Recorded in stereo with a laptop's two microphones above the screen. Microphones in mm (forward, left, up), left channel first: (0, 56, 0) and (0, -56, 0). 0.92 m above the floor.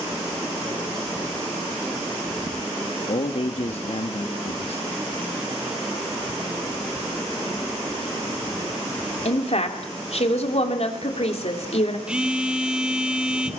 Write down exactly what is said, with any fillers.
Old ages and disease. In fact, she was a woman of caprices, even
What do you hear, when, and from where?
3.1 s a man speaking: 65° left (ahead or behind), 1.1 m
9.2 s a woman speaking: 65° left (ahead or behind), 3 m
12.1 s a phone buzzing: 10° right (ahead or behind), 0.9 m